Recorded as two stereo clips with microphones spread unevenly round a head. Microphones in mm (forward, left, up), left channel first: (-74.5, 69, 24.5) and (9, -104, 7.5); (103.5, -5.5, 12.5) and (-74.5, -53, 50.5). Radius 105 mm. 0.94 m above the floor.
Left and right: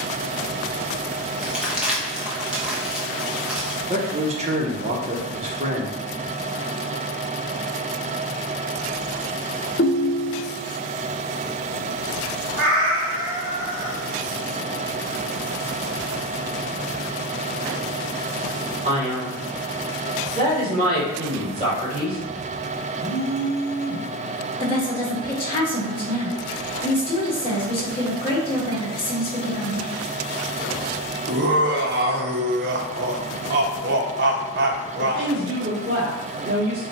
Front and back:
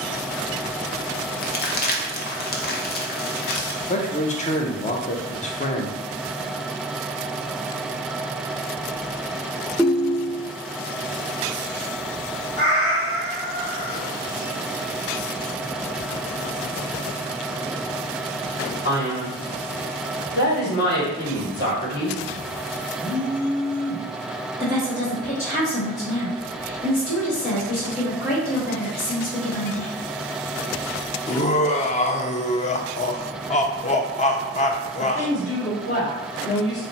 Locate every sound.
1.4 s crumpling: 20° left, 0.7 m
3.9 s a man speaking: 15° right, 0.7 m
9.8 s a ringtone: 105° left, 0.7 m
12.6 s a cat meowing: 45° right, 1.6 m
18.9 s a man speaking: 10° right, 1.8 m
23.0 s a phone buzzing: 50° right, 1.8 m
24.6 s a woman speaking: 50° left, 1.2 m
31.3 s laughter: 30° right, 0.6 m
35.0 s a woman speaking: 15° right, 1.6 m